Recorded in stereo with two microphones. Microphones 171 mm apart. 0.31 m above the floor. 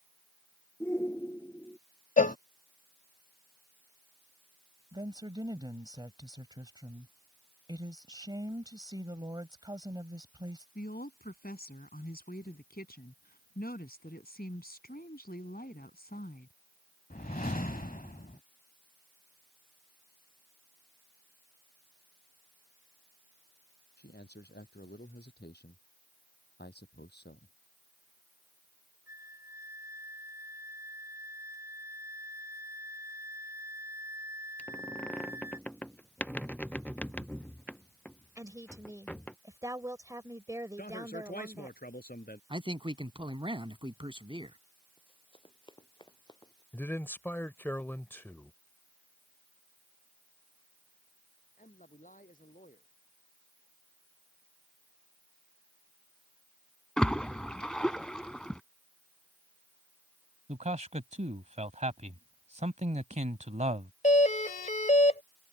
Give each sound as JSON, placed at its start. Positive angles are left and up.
{"t": 0.8, "sound": "a shout", "side_deg": 15}
{"t": 2.2, "sound": "a cowbell", "side_deg": 50}
{"t": 4.9, "sound": "a woman speaking", "side_deg": -25}
{"t": 10.8, "sound": "a woman speaking", "side_deg": 60}
{"t": 17.1, "sound": "a whoosh", "side_deg": 55}
{"t": 24.0, "sound": "a man speaking", "side_deg": 70}
{"t": 29.1, "sound": "a flute", "side_deg": -15}
{"t": 34.6, "sound": "a squeak", "side_deg": 10}
{"t": 38.4, "sound": "a woman speaking", "side_deg": -20}
{"t": 40.8, "sound": "a man speaking", "side_deg": 60}
{"t": 42.5, "sound": "a man speaking", "side_deg": -30}
{"t": 45.0, "sound": "running footsteps", "side_deg": 30}
{"t": 46.7, "sound": "a man speaking", "side_deg": 10}
{"t": 51.6, "sound": "a man speaking", "side_deg": 50}
{"t": 57.0, "sound": "a splash", "side_deg": 5}
{"t": 60.5, "sound": "a man speaking", "side_deg": -40}
{"t": 64.0, "sound": "a doorbell", "side_deg": 40}